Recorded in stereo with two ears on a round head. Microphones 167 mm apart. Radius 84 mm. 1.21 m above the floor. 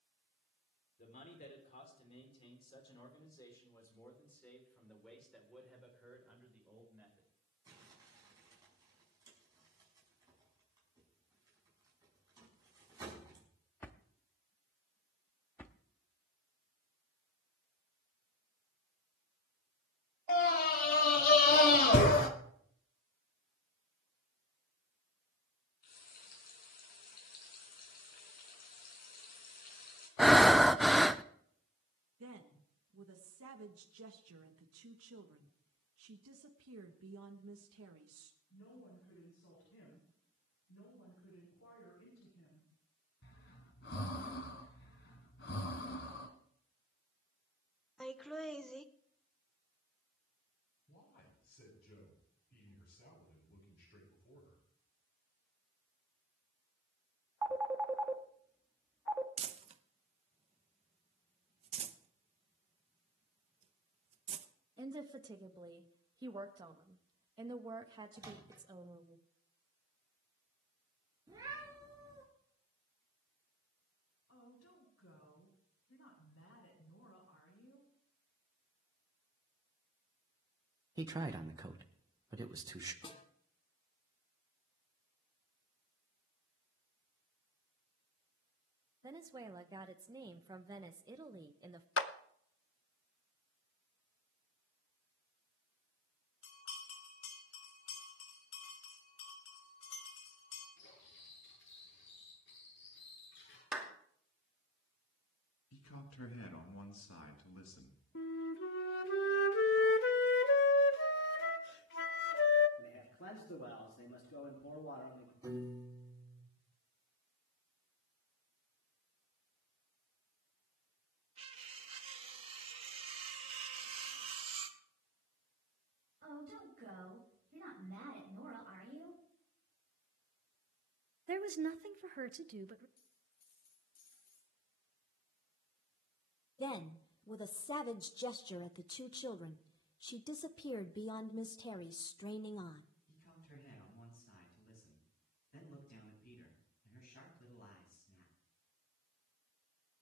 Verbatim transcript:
The money that it cost to maintain such an organization was more than saved from the waste that would have occurred under the old method. With a savage gesture at the two children, she disappeared beyond Miss Terry's. No one could insult him. No one could inquire into him. Are you crazy? Why? Said Jo, eating her salad and looking straight before her. Indefatigably, he worked on, and the work had to be its own rule. Oh, don't go. You're not mad at Nora, are you? He tried on the coat, but it was too short. Venezuela got its name from Venice, Italy, in the cocked her head on one side to listen. When they have cleansed the wells, they must go and pour water on the... Oh, don't go. You're not mad at Nora, are you? There was nothing for her to do but... Then, with a savage gesture at the two children, she disappeared beyond Miss Terry's straining eye. He cocked her head on one side to listen, then looked down at Peter, and her sharp little eyes snapped.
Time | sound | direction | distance
1.0 | a man speaking | 45° left (ahead or behind) | 4 m
7.7 | crumpling | 20° right (ahead or behind) | 6.5 m
13.8 | a drawer | 10° left (ahead or behind) | 0.7 m
20.3 | a scream | 50° left (ahead or behind) | 2 m
25.8 | frying | 50° left (ahead or behind) | 4 m
30.2 | breathing | centre (ahead or behind) | 0.5 m
32.2 | a woman speaking | 85° right | 1.3 m
38.5 | a woman speaking | 80° left | 9.5 m
43.2 | breathing | 65° left (ahead or behind) | 2.5 m
48.0 | laughter | 5° left (ahead or behind) | 0.9 m
50.9 | a man speaking | 55° left (ahead or behind) | 7 m
57.4 | a phone ringing | 10° right (ahead or behind) | 1.2 m
59.4 | crumpling | 35° right (ahead or behind) | 0.9 m
64.8 | a woman speaking | 25° right (ahead or behind) | 1.1 m
68.2 | a microwave | 20° right (ahead or behind) | 3 m
71.3 | a cat meowing | 20° right (ahead or behind) | 4 m
74.3 | a woman speaking | 85° left | 9.5 m
81.0 | a man speaking | 20° right (ahead or behind) | 1.3 m
83.0 | a snare drum | 30° left (ahead or behind) | 1.6 m
89.0 | a woman speaking | 20° right (ahead or behind) | 0.9 m
92.0 | a clap | 70° left (ahead or behind) | 0.8 m
96.4 | a bell | 80° left | 5 m
100.8 | cutlery clinking | 65° left (ahead or behind) | 10 m
103.7 | a clap | 5° right (ahead or behind) | 2.5 m
105.7 | a man speaking | 85° left | 1.7 m
108.2 | a flute | 65° left (ahead or behind) | 1.1 m
112.8 | a man speaking | 75° left (ahead or behind) | 3 m
115.4 | a piano | 20° right (ahead or behind) | 9.5 m
121.4 | cutlery clinking | 30° right (ahead or behind) | 1.0 m
126.2 | a woman speaking | 50° right (ahead or behind) | 6.5 m
131.3 | a woman speaking | 45° right (ahead or behind) | 0.6 m
133.0 | a dropped coin | 65° left (ahead or behind) | 9.5 m
136.6 | a woman speaking | 25° left (ahead or behind) | 0.8 m
143.1 | a man speaking | 55° left (ahead or behind) | 6.5 m